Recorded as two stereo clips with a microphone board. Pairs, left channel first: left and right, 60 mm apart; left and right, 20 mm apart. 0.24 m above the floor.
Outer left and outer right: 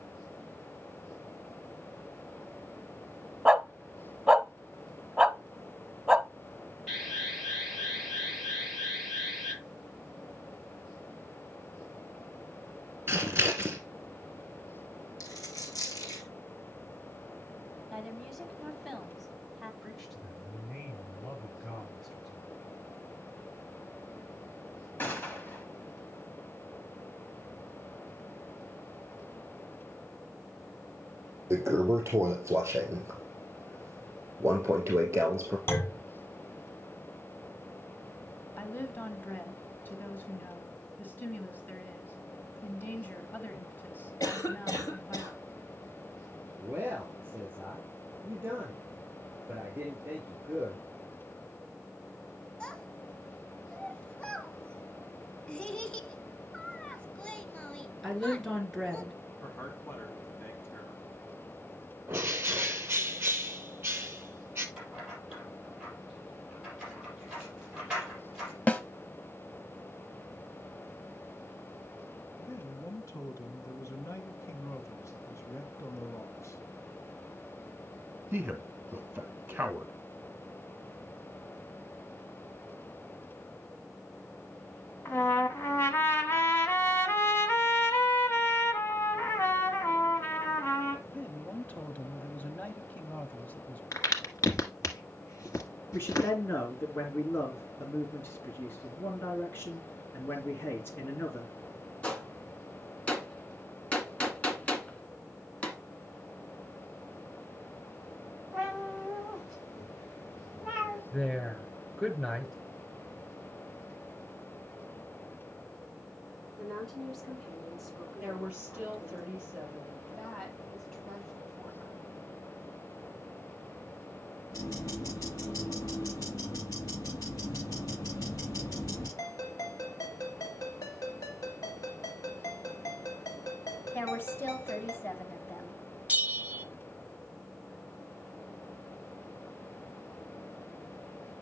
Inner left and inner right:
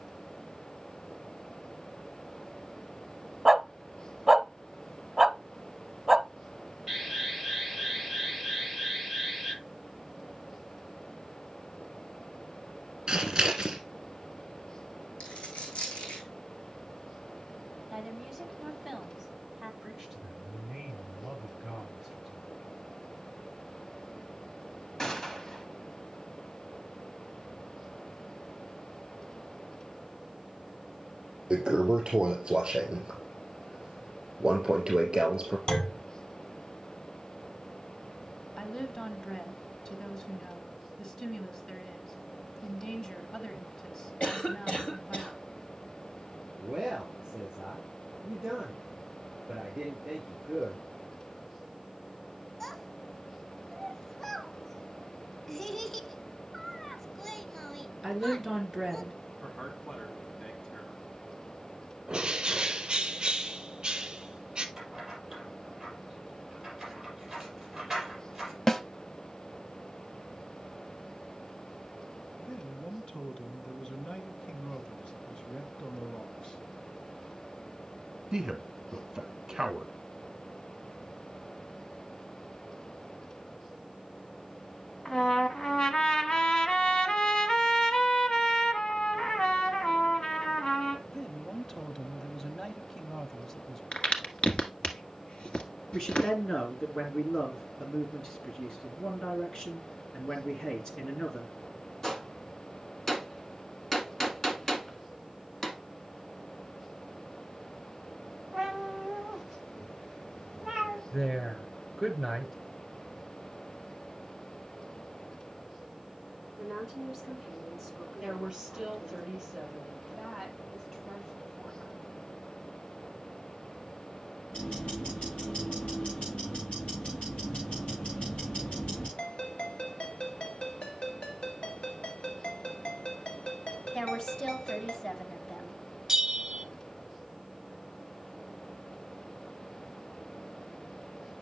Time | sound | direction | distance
3.5 | a dog barking | 10° right (ahead or behind) | 0.6 m
6.9 | an alarm | centre (ahead or behind) | 8 m
13.1 | scissors | 40° right (ahead or behind) | 2.5 m
15.2 | a dropped coin | 80° left | 2 m
17.9 | a woman speaking | centre (ahead or behind) | 1.6 m
19.8 | a man speaking | centre (ahead or behind) | 5 m
25.0 | a gunshot | 30° left (ahead or behind) | 1.6 m
31.5 | a toilet flushing | 45° right (ahead or behind) | 2 m
35.7 | a clunk | 40° left (ahead or behind) | 1.9 m
38.6 | a woman speaking | 35° left (ahead or behind) | 1.7 m
44.2 | a cough | 70° left (ahead or behind) | 4.5 m
46.6 | a man speaking | 35° right (ahead or behind) | 4.5 m
52.6 | a child speaking | 20° left (ahead or behind) | 1.2 m
58.0 | a woman speaking | centre (ahead or behind) | 3 m
59.4 | a man speaking | 40° left (ahead or behind) | 2 m
62.1 | a bird | 40° right (ahead or behind) | 1.0 m
64.8 | keys jangling | 10° right (ahead or behind) | 6 m
68.7 | a snare drum | 25° left (ahead or behind) | 0.8 m
72.4 | a man speaking | 55° left (ahead or behind) | 1.7 m
78.3 | a man speaking | 30° right (ahead or behind) | 1.6 m
85.0 | a trumpet | 40° left (ahead or behind) | 1.2 m
91.1 | a man speaking | 30° left (ahead or behind) | 1.0 m
93.9 | a crack | 65° left (ahead or behind) | 1.4 m
95.9 | a man speaking | 40° left (ahead or behind) | 3 m
102.0 | a gunshot | 20° left (ahead or behind) | 1.7 m
108.5 | a cat meowing | 10° right (ahead or behind) | 6 m
111.1 | a woman speaking | 5° left (ahead or behind) | 1.1 m
116.6 | a woman speaking | 5° left (ahead or behind) | 8 m
118.2 | a woman speaking | 20° right (ahead or behind) | 4.5 m
120.1 | a woman speaking | 10° left (ahead or behind) | 8 m
124.5 | ticking | 70° left (ahead or behind) | 3 m
129.2 | a ringtone | 70° left (ahead or behind) | 2.5 m
133.9 | a woman speaking | 40° left (ahead or behind) | 1.6 m
136.1 | a bell | 25° right (ahead or behind) | 0.9 m